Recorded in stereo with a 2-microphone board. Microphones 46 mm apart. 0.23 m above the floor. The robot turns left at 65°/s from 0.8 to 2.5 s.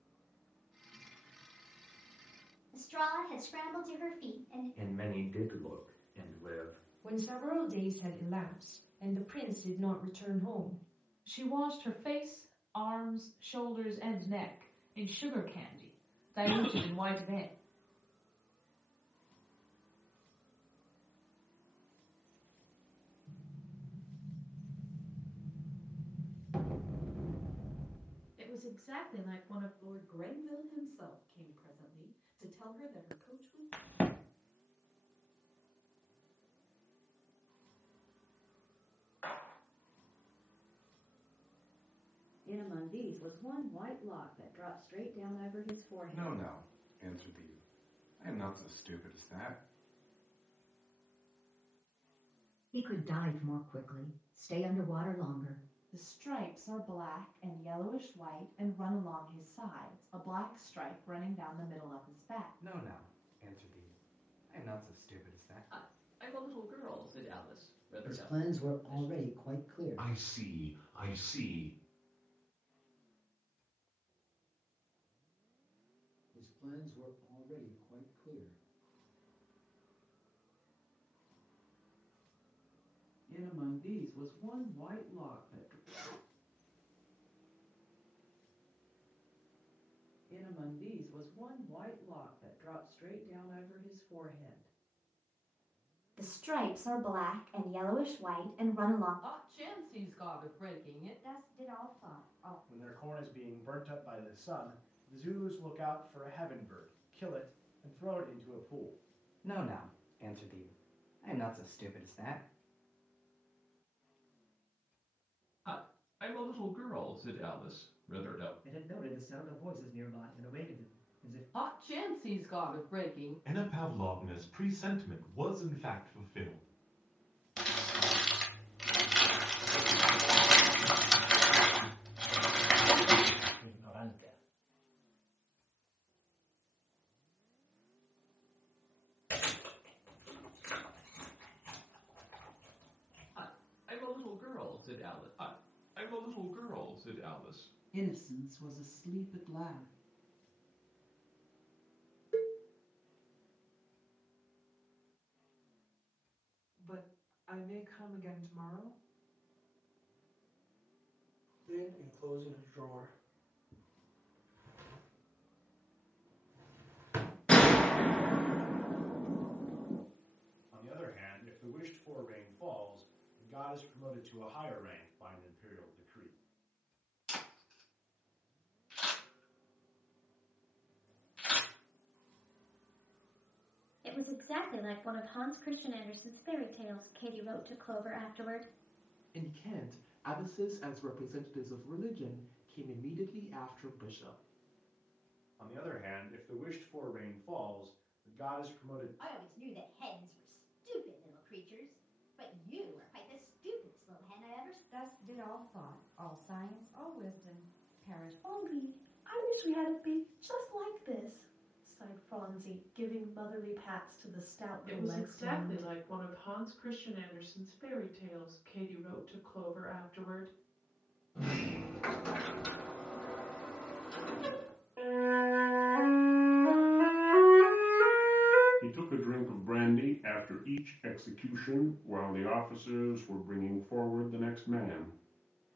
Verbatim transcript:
Straw had scrambled to her feet, and... And many did look and live. When several days had elapsed, and the prince did not return home, she washed her face, arms, shoulders, and neck in sugar candy, diluted in white of egg. It was exactly like one of Lord Grenville himself came presently to tell her that her coach was... In among these was one white lock that dropped straight down over his forehead. No, no, answered the youth. I am not so stupid as that. He could dive more quickly, stay underwater longer. The stripes are black and yellowish white and run along his sides, a black stripe running down the middle of his back. No, no, answered the youth. I am not so stupid as that. I, I'm a little girl, said Alice. His plans were already quite clear. I see, I see. His plans were already quite clear. In among these was one white lock that... In among these was one white lock that dropped straight down over his forehead. The stripes are black and yellowish white and run along... Oh, Chancy's got it breaking it. That's did all thought. Oh. When their corn is being burnt up by the sun, the Zulus look out for a heaven bird, kill it, and throw it into a pool. No, no, answered the youth. I am not so stupid as that. I, I'm a little girl, said Alice, rather doubtfully. It had noted the sound of voices nearby and awakened him, as if... Ah, Chancy's got it breaking. Anna Pavlovna's presentiment was in fact fulfilled. Said Alice. I, I'm a little girl, said Alice. Innocence was asleep at last. But I may come again tomorrow? Then, in closing a drawer. On the other hand, if the wished-for rain falls, God is promoted to a higher rank by an imperial decree. It was exactly like one of Hans Christian Andersen's fairy tales, Katie wrote to Clover afterward. In Kent, abbesses as representatives of religion came immediately after bishop. On the other hand, if the wished-for rain falls, the God is promoted... I always knew that hens were stupid little creatures. But you are quite the stupidest little hen I ever... Thus did all thought, all science, all wisdom, perish. Only, I wish we had it be just like this, sighed Phronsie, giving motherly pats to the stout little legs. It was exactly like one of Hans Christian Andersen's fairy tales, Katie wrote to Clover afterward. He took a drink of brandy after each execution while the officers were bringing forward the next man.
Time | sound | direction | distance
2.7 | a woman speaking | 15° left (ahead or behind) | 1.6 m
4.8 | a man speaking | 40° left (ahead or behind) | 1.9 m
7.0 | a woman speaking | 15° right (ahead or behind) | 1.3 m
11.3 | a woman speaking | 20° right (ahead or behind) | 1.4 m
16.4 | a cough | 30° left (ahead or behind) | 1.2 m
23.3 | an explosion | centre (ahead or behind) | 1.3 m
28.4 | a woman speaking | centre (ahead or behind) | 1.6 m
29.8 | a woman speaking | 20° left (ahead or behind) | 1.6 m
33.7 | a crack | 35° left (ahead or behind) | 0.8 m
39.2 | a gunshot | 45° left (ahead or behind) | 1.1 m
42.5 | a woman speaking | 25° left (ahead or behind) | 1.5 m
46.1 | a man speaking | 25° left (ahead or behind) | 1.2 m
52.7 | a woman speaking | 50° left (ahead or behind) | 1.6 m
55.9 | a woman speaking | 15° left (ahead or behind) | 1.8 m
62.6 | a man speaking | 35° right (ahead or behind) | 1.1 m
65.7 | a man speaking | 10° right (ahead or behind) | 1.0 m
68.0 | a man speaking | centre (ahead or behind) | 1.0 m
70.0 | a man speaking | 50° left (ahead or behind) | 2 m
76.3 | a man speaking | 20° left (ahead or behind) | 1.6 m
83.3 | a woman speaking | 45° left (ahead or behind) | 1.6 m
85.9 | a zipper | centre (ahead or behind) | 1.0 m
90.3 | a woman speaking | 55° left (ahead or behind) | 2 m
96.2 | a woman speaking | 15° right (ahead or behind) | 1.0 m
99.2 | a woman speaking | 5° right (ahead or behind) | 1.6 m
101.2 | a woman speaking | 20° left (ahead or behind) | 1.3 m
102.7 | a man speaking | centre (ahead or behind) | 1.5 m
109.4 | a man speaking | 40° left (ahead or behind) | 1.3 m
115.7 | a man speaking | 15° left (ahead or behind) | 2 m
118.6 | a man speaking | 60° left (ahead or behind) | 2.5 m
121.5 | a woman speaking | 25° left (ahead or behind) | 1.0 m
123.5 | a man speaking | 5° left (ahead or behind) | 1.1 m
127.6 | crumpling | 15° left (ahead or behind) | 1.2 m
133.6 | a man speaking | 35° right (ahead or behind) | 1.6 m
139.3 | chewing | 55° left (ahead or behind) | 2 m
143.3 | a man speaking | 30° left (ahead or behind) | 1.4 m
145.4 | a man speaking | centre (ahead or behind) | 1.3 m
147.9 | a woman speaking | 20° left (ahead or behind) | 2 m
152.3 | a cowbell | 60° left (ahead or behind) | 0.7 m
156.8 | a woman speaking | 45° left (ahead or behind) | 1.9 m
161.7 | a drawer | 75° right (ahead or behind) | 0.8 m
167.5 | a gunshot | 25° left (ahead or behind) | 0.5 m
170.7 | a man speaking | 10° left (ahead or behind) | 1.7 m
177.3 | a camera shutter | 20° left (ahead or behind) | 1.7 m
184.0 | a woman speaking | 30° left (ahead or behind) | 1.3 m
189.3 | a woman speaking | 40° left (ahead or behind) | 2.5 m
195.6 | a man speaking | 10° left (ahead or behind) | 1.6 m
199.2 | a woman speaking | 25° left (ahead or behind) | 1.4 m
204.9 | a woman speaking | 5° left (ahead or behind) | 1.3 m
208.4 | a woman speaking | 30° right (ahead or behind) | 1.2 m
214.8 | a woman speaking | 45° left (ahead or behind) | 2 m
221.3 | a sliding door | 20° left (ahead or behind) | 2 m
225.0 | a flute | 35° right (ahead or behind) | 1.0 m
228.8 | a man speaking | 25° left (ahead or behind) | 1.0 m